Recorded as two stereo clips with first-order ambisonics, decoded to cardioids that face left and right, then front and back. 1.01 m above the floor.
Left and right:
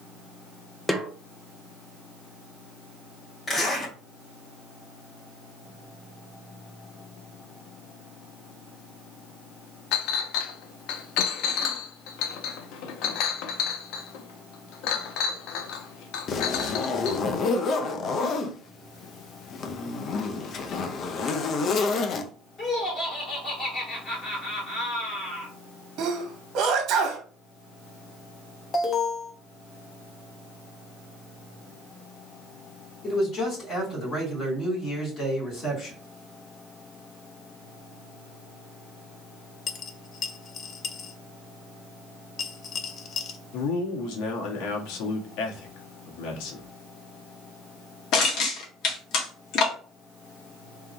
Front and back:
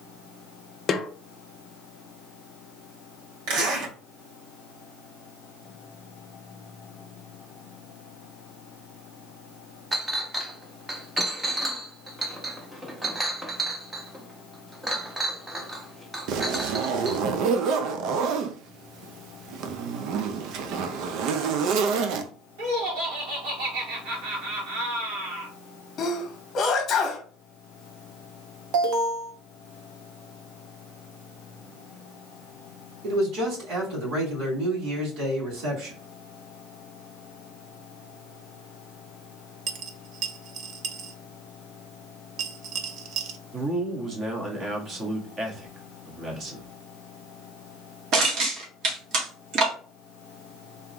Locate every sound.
0.9 s a snare drum: 15° left, 0.7 m
3.5 s a zipper: 165° left, 2.5 m
9.9 s a clink: 100° left, 0.7 m
16.3 s a zipper: 145° left, 0.6 m
22.6 s laughter: 155° left, 3 m
26.0 s a sneeze: 55° right, 1.4 m
28.7 s an alarm: 155° left, 1.1 m
33.0 s a man speaking: 150° left, 3.5 m
39.7 s a dropped coin: 145° left, 0.6 m
43.5 s a man speaking: 115° left, 1.4 m
48.1 s crushing: 135° left, 1.9 m